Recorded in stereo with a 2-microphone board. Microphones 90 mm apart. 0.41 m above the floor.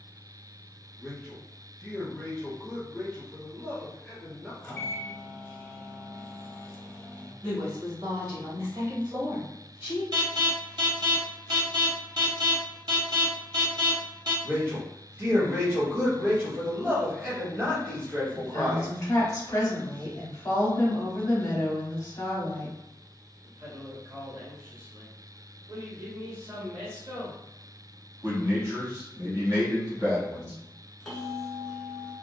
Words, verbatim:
Rachel, dear Rachel, good Rachel, for the love of heaven, now. Louis was lodging on the second floor. She... Rachel, dear Rachel, good Rachel, for the love of heaven, not these dreadful cries. Found some tracks presently, and followed them over the meadow in the starlight. The peddler called anxiously, "Will you give me some mescal?" Good natures may be made into bad ones.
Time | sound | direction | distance
1.0 | a man speaking | centre (ahead or behind) | 1.8 m
4.6 | a microwave | 25° left (ahead or behind) | 0.8 m
7.4 | a woman speaking | 50° right (ahead or behind) | 1.6 m
10.1 | an alarm | 55° right (ahead or behind) | 1.3 m
14.4 | a man speaking | 25° right (ahead or behind) | 1.6 m
18.3 | a woman speaking | 30° left (ahead or behind) | 0.8 m
23.4 | a man speaking | 35° right (ahead or behind) | 1.2 m
28.2 | a man speaking | 45° right (ahead or behind) | 1.6 m
31.1 | a bell | centre (ahead or behind) | 1.4 m